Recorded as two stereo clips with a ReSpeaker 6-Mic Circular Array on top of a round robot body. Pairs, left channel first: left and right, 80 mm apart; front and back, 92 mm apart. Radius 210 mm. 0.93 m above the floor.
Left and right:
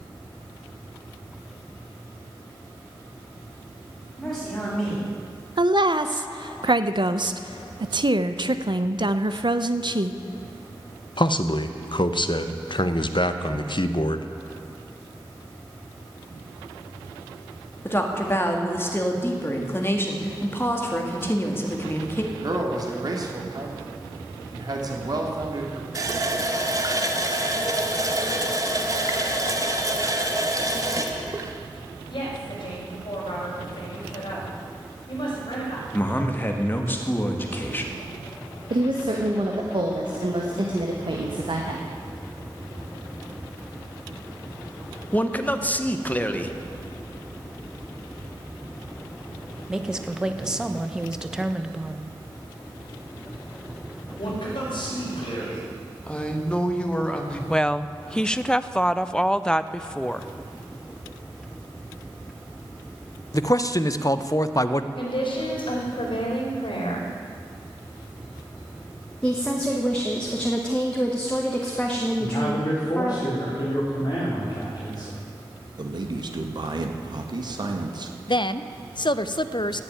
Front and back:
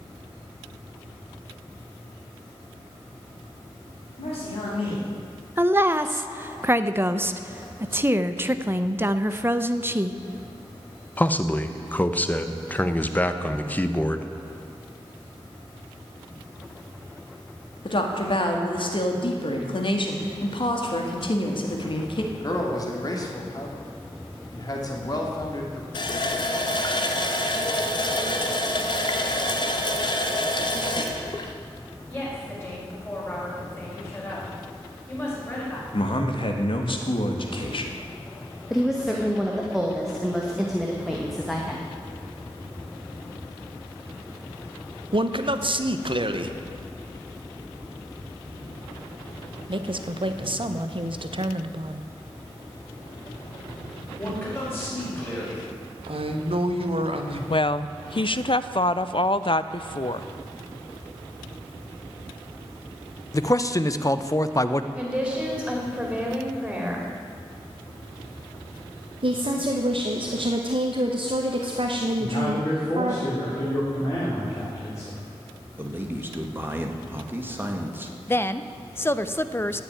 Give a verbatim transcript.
Mercy on me. Alas, cried the ghost, a tear trickling down her frozen cheek. Possibly, Cope said, turning his back on the keyboard. The doctor bowed with a still deeper inclination and paused for a continuance of the communication. The girl was a graceful type. You had some well-funded... Yes, said Jane before Robert could say he shut up. You must have read about it. Muhammad had no school education. But he was certainly one of the oldest and most intimate acquaintances I had. One cannot see clearly. Make his complaint to someone he was determined upon. One cannot see clearly. I know you are un- Well, he should have thought of all that before. The question is called forth by what conditions of prevailing prayer. These censored wishes, which have attained to a distorted expression in the dream, are your command, my captains. The lady stood by in haughty silence. Then, Silver Slippers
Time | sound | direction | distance
4.2 | a man speaking | 15° left | 6 m
5.6 | a woman speaking | 115° right | 0.7 m
11.2 | a man speaking | 75° left | 0.9 m
17.9 | a woman speaking | 30° left | 1.9 m
22.3 | a man speaking | 50° right | 2.5 m
25.9 | a running tap | 40° right | 1.1 m
32.1 | a woman speaking | 65° left | 6 m
35.9 | a man speaking | 25° left | 1.8 m
38.7 | a woman speaking | 90° right | 1.7 m
45.1 | a man speaking | 160° left | 1.0 m
49.7 | a woman speaking | 170° right | 1.2 m
54.2 | a man speaking | 65° left | 6 m
56.1 | a man speaking | 170° left | 1.4 m
57.5 | a woman speaking | 10° left | 0.7 m
63.3 | a man speaking | 50° left | 0.8 m
65.0 | a woman speaking | 100° left | 3.5 m
69.2 | a woman speaking | 170° left | 1.3 m
72.2 | a man speaking | 55° left | 4 m
75.8 | a man speaking | 110° right | 2.0 m
78.3 | a woman speaking | 65° left | 0.6 m